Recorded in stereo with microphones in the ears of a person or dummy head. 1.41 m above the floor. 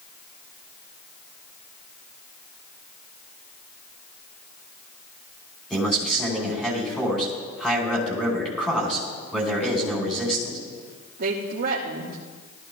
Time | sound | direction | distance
5.7 | a man speaking | centre (ahead or behind) | 4 m
11.2 | a woman speaking | 50° right (ahead or behind) | 1.7 m